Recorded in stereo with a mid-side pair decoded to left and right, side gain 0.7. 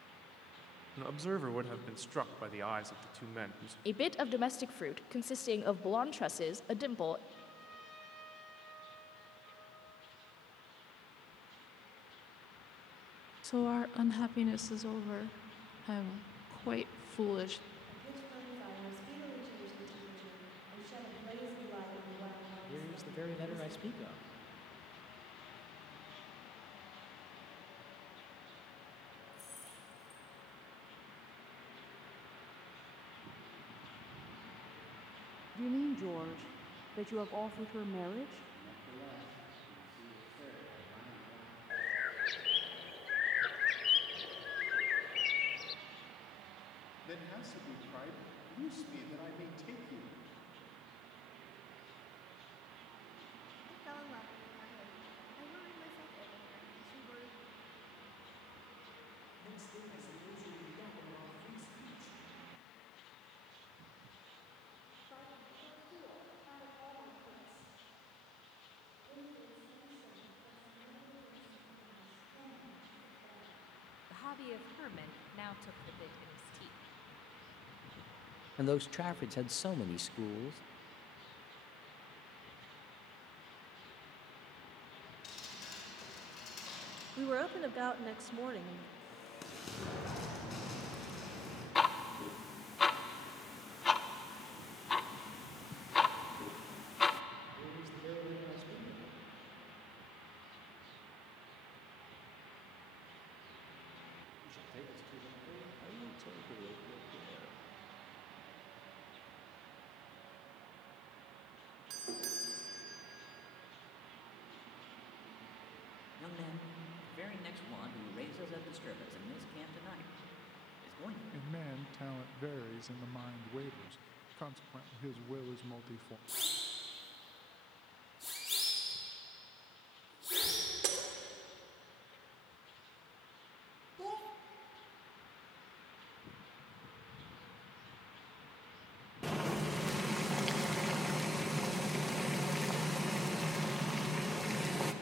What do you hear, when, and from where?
1.0 s a man speaking: 15° right, 1.4 m
3.9 s a woman speaking: 35° left, 0.7 m
7.3 s a trumpet: 10° left, 10 m
13.4 s a woman speaking: 40° left, 0.7 m
17.9 s a woman speaking: 35° right, 8 m
22.6 s a man speaking: 15° left, 1.9 m
29.3 s keys jangling: 25° left, 7 m
35.5 s a woman speaking: 5° right, 0.8 m
38.5 s a man speaking: 20° right, 5 m
41.7 s a bird: 40° left, 0.7 m
47.0 s a man speaking: 40° left, 4 m
53.7 s a woman speaking: 10° right, 3 m
59.4 s a man speaking: 45° left, 8.5 m
65.1 s a woman speaking: 30° left, 5 m
69.1 s a woman speaking: 60° right, 6.5 m
74.1 s a woman speaking: 65° left, 1.7 m
78.6 s a man speaking: 45° left, 0.5 m
85.2 s dripping: 45° left, 6.5 m
87.2 s a woman speaking: 35° right, 1.3 m
89.0 s an explosion: 30° left, 7 m
91.8 s ticking: 20° left, 1.0 m
97.5 s a man speaking: 65° right, 5.5 m
104.4 s a man speaking: 45° right, 4 m
105.8 s a man speaking: 15° right, 2.5 m
111.9 s a doorbell: 55° right, 5 m
116.2 s a man speaking: 25° left, 4 m
121.3 s a man speaking: straight ahead, 1.0 m
126.3 s a siren: 15° left, 6.5 m
130.8 s breaking glass: 65° right, 3.5 m
134.0 s a child speaking: 5° right, 3 m
139.2 s boiling: straight ahead, 2 m